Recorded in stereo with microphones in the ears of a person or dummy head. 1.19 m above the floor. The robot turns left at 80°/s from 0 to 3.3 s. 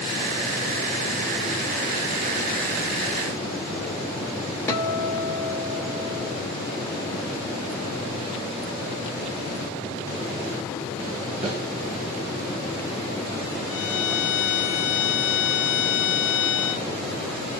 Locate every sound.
4.7 s a guitar: 15° left (ahead or behind), 2 m
11.4 s a snare drum: 40° right (ahead or behind), 9.5 m
13.7 s a violin: 70° left (ahead or behind), 1.8 m